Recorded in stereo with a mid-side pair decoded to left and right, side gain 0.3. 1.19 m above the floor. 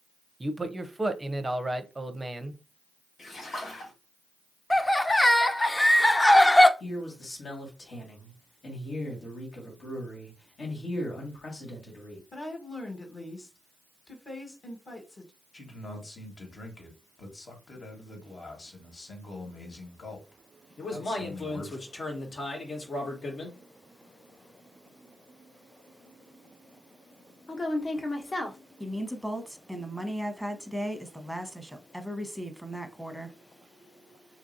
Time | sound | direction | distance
0.4 | a man speaking | 25° right | 0.6 m
3.2 | a splash | 70° left | 1.4 m
4.7 | laughter | 20° left | 0.6 m
6.8 | a man speaking | 70° left | 1.5 m
12.3 | a woman speaking | 45° left | 1.3 m
15.5 | a man speaking | 60° left | 1.3 m
20.8 | a man speaking | 65° left | 1.2 m
27.5 | a woman speaking | 50° left | 1.1 m
28.8 | a woman speaking | straight ahead | 0.9 m